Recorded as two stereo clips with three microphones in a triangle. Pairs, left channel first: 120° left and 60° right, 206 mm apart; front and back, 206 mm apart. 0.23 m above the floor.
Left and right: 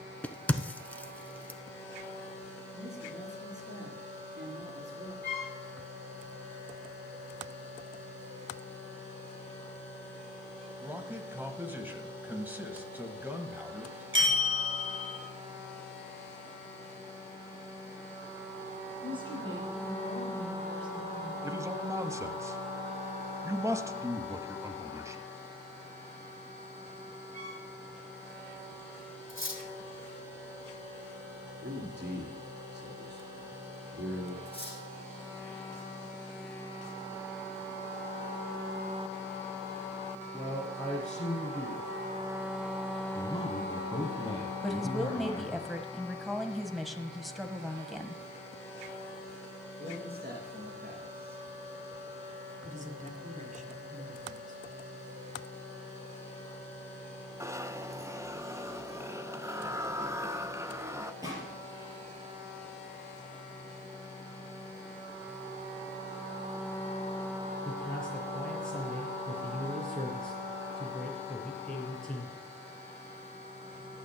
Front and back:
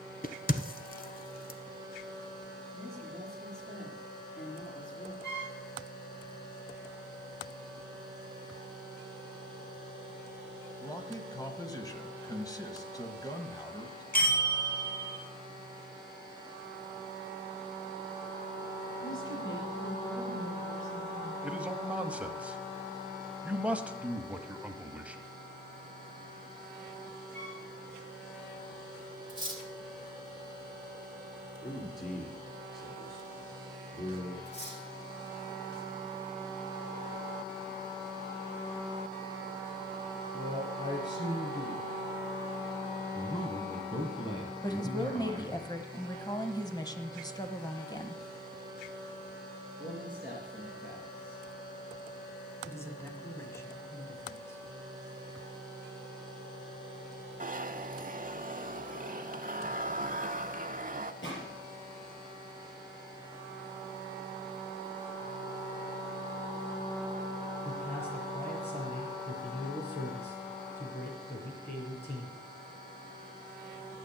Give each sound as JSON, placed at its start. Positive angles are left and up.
{"t": 0.2, "sound": "a crack", "azimuth_deg": 40, "distance_m": 0.8}
{"t": 2.7, "sound": "a woman speaking", "azimuth_deg": -30, "distance_m": 4.5}
{"t": 5.2, "sound": "a violin", "azimuth_deg": 70, "distance_m": 5.5}
{"t": 10.8, "sound": "a man speaking", "azimuth_deg": 0, "distance_m": 1.3}
{"t": 14.1, "sound": "a bell", "azimuth_deg": -45, "distance_m": 3.5}
{"t": 19.0, "sound": "a woman speaking", "azimuth_deg": 5, "distance_m": 6.0}
{"t": 21.4, "sound": "a man speaking", "azimuth_deg": -105, "distance_m": 1.0}
{"t": 27.3, "sound": "a violin", "azimuth_deg": -10, "distance_m": 8.0}
{"t": 29.3, "sound": "cutlery clinking", "azimuth_deg": 110, "distance_m": 2.5}
{"t": 31.6, "sound": "a man speaking", "azimuth_deg": -45, "distance_m": 2.5}
{"t": 34.5, "sound": "cutlery clinking", "azimuth_deg": 60, "distance_m": 5.5}
{"t": 40.3, "sound": "a man speaking", "azimuth_deg": 30, "distance_m": 6.0}
{"t": 43.1, "sound": "a man speaking", "azimuth_deg": 55, "distance_m": 1.7}
{"t": 44.6, "sound": "a woman speaking", "azimuth_deg": 30, "distance_m": 1.1}
{"t": 49.8, "sound": "a man speaking", "azimuth_deg": -25, "distance_m": 3.0}
{"t": 52.6, "sound": "a man speaking", "azimuth_deg": -70, "distance_m": 1.9}
{"t": 57.4, "sound": "a zipper", "azimuth_deg": -135, "distance_m": 0.6}
{"t": 61.2, "sound": "a gunshot", "azimuth_deg": 15, "distance_m": 4.5}
{"t": 67.6, "sound": "a man speaking", "azimuth_deg": 35, "distance_m": 5.5}